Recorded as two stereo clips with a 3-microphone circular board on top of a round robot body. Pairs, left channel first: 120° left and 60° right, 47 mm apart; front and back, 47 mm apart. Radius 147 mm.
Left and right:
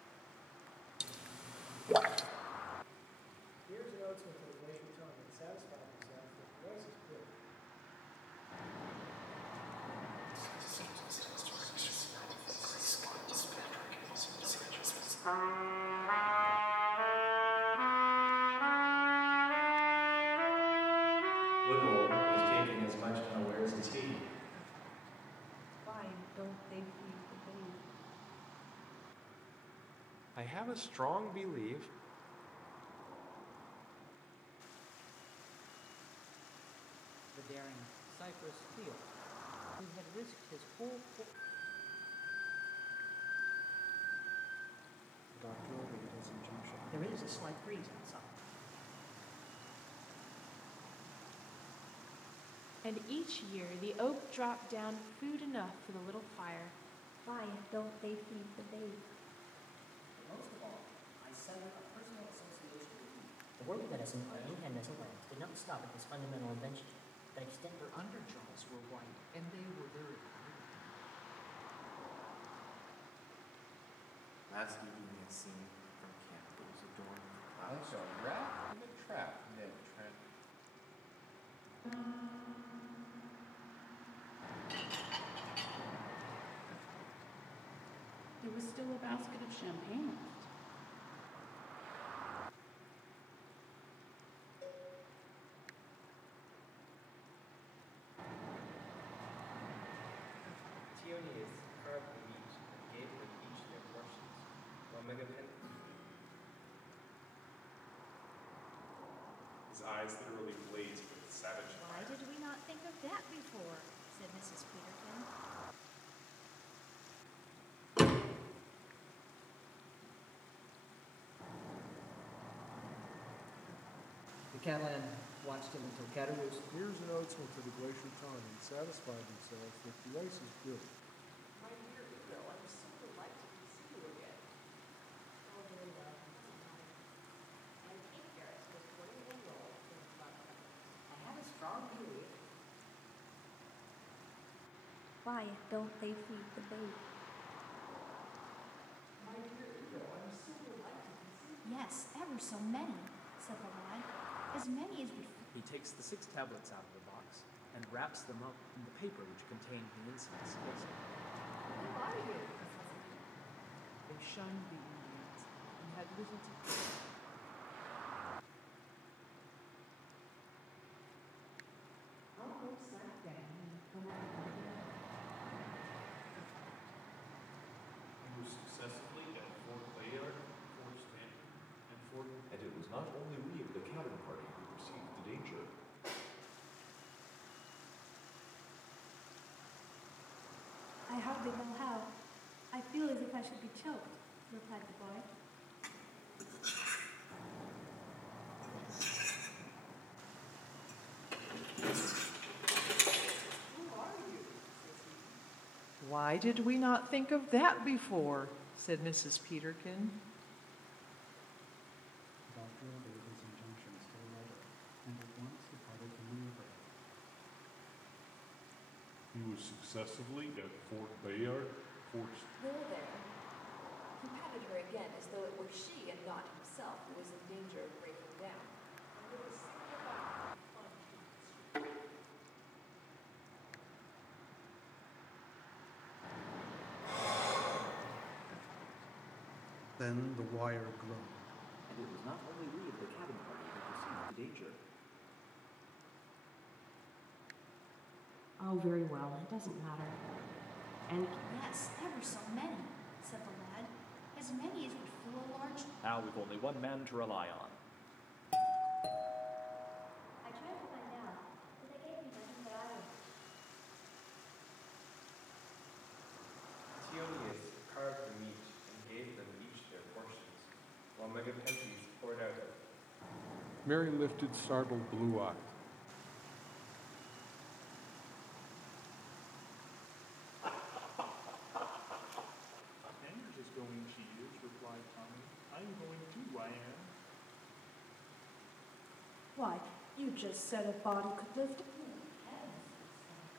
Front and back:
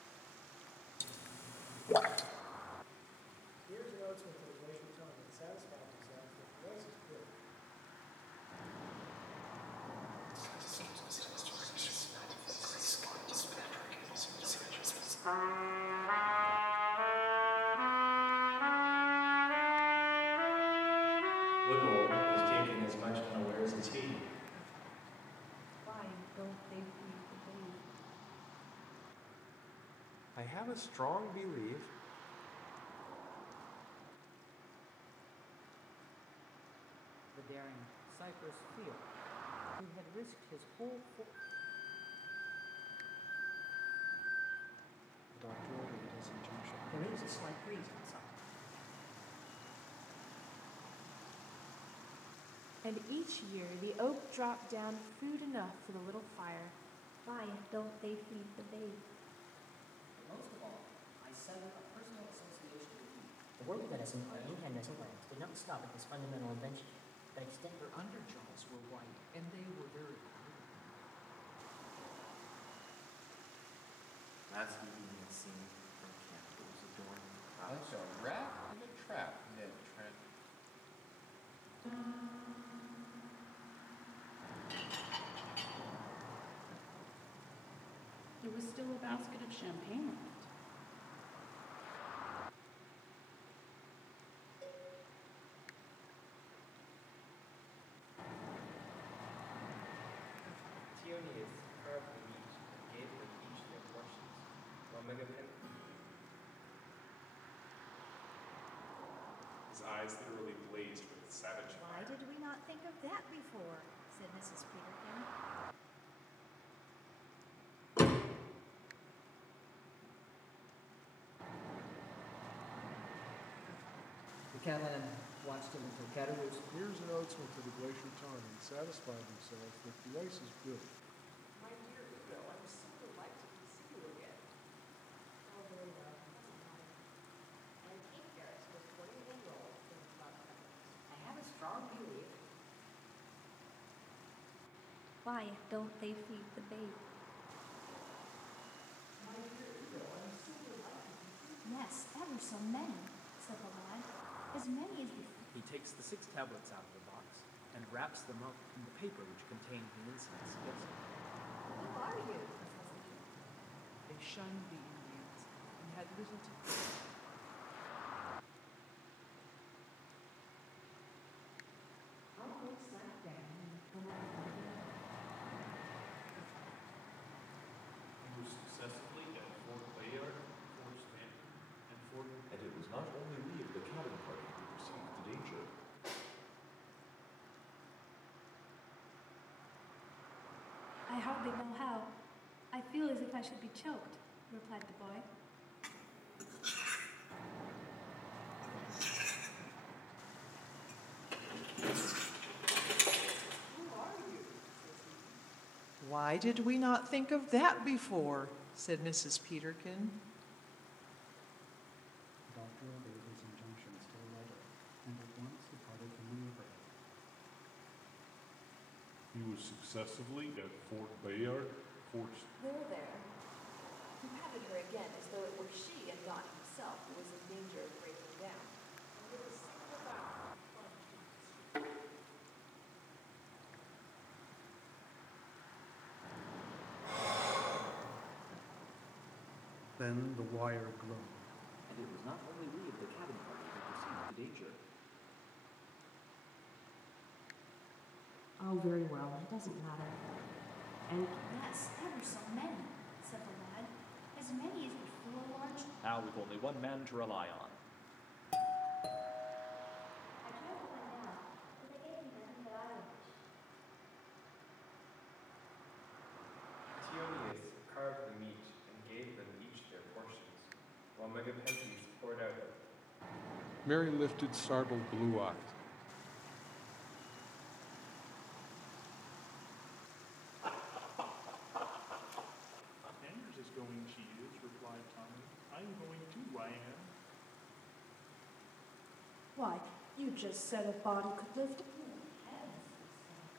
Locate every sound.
1.0 s a pop: 15° left, 0.7 m
3.7 s a man speaking: 90° left, 5 m
10.3 s whispering: 100° left, 2.5 m
15.2 s a trumpet: 145° left, 1.6 m
21.6 s a man speaking: 100° left, 5.5 m
25.9 s a woman speaking: 55° left, 2.5 m
30.4 s a man speaking: 15° left, 0.6 m
37.3 s a man speaking: 175° right, 0.7 m
41.3 s a flute: 95° left, 3 m
45.3 s a man speaking: 100° left, 1.2 m
46.9 s a man speaking: 55° left, 1.5 m
52.8 s a woman speaking: 170° right, 0.6 m
57.3 s a woman speaking: 140° left, 0.9 m
60.2 s a man speaking: 150° left, 7.5 m
63.6 s a man speaking: 170° left, 2 m
67.8 s a woman speaking: 60° left, 1.9 m
74.5 s a man speaking: 125° left, 1.8 m
77.7 s a man speaking: 95° right, 1.0 m
81.8 s a piano: 100° left, 1.6 m
84.7 s dishes clattering: 55° left, 1.2 m
88.4 s a woman speaking: 115° left, 2.0 m
94.6 s a cowbell: 110° left, 5 m
100.9 s a man speaking: 125° left, 4.5 m
105.6 s a guitar: 130° left, 4.5 m
109.7 s a man speaking: 105° left, 4.5 m
111.7 s a woman speaking: 155° right, 0.7 m
118.0 s a door slam: 30° left, 1.4 m
124.5 s a man speaking: 35° left, 1.1 m
126.7 s a man speaking: 105° left, 0.6 m
131.5 s a woman speaking: 85° left, 5 m
135.5 s a woman speaking: 80° left, 5 m
141.1 s a man speaking: 130° left, 4 m
145.2 s a woman speaking: 95° left, 0.7 m
149.2 s a woman speaking: 60° left, 3.5 m
151.6 s a woman speaking: 20° left, 0.9 m
155.5 s a man speaking: 135° left, 0.6 m
161.8 s a woman speaking: 70° left, 2 m
164.1 s a woman speaking: 95° left, 0.6 m
166.6 s a whoosh: 150° left, 7.5 m
172.3 s a woman speaking: 80° left, 4 m
178.2 s a man speaking: 135° left, 5 m
182.5 s a man speaking: 85° left, 5 m
186.0 s a snare drum: 95° left, 3 m
191.1 s a woman speaking: 105° right, 1.4 m
195.8 s cutlery clinking: 110° left, 0.6 m
201.3 s keys jangling: 130° left, 3 m
203.7 s a woman speaking: 125° left, 4.5 m
206.0 s a woman speaking: 85° left, 0.7 m
212.5 s a man speaking: 130° right, 0.9 m
219.3 s a man speaking: 135° right, 0.7 m
222.6 s a woman speaking: 135° left, 3 m
229.1 s a woman speaking: 85° left, 5.5 m
231.7 s a thud: 165° left, 3 m
237.0 s breathing: 150° left, 0.7 m
240.0 s a man speaking: 150° right, 0.9 m
241.9 s a man speaking: 155° left, 1.7 m
248.6 s a woman speaking: 20° left, 1.1 m
251.5 s a woman speaking: 45° left, 2.0 m
256.0 s a man speaking: 65° left, 0.6 m
258.5 s a doorbell: 60° left, 1.4 m
260.4 s a woman speaking: 55° left, 2.5 m
266.9 s a man speaking: 130° left, 6.5 m
271.7 s breaking glass: 110° left, 2.5 m
273.9 s a man speaking: 105° right, 0.5 m
280.6 s running footsteps: 155° left, 2 m; by 283.1 s 100° right, 1.3 m
283.2 s a man speaking: 115° left, 1.7 m
289.6 s a woman speaking: 160° left, 1.4 m
291.9 s a woman speaking: 85° left, 7.5 m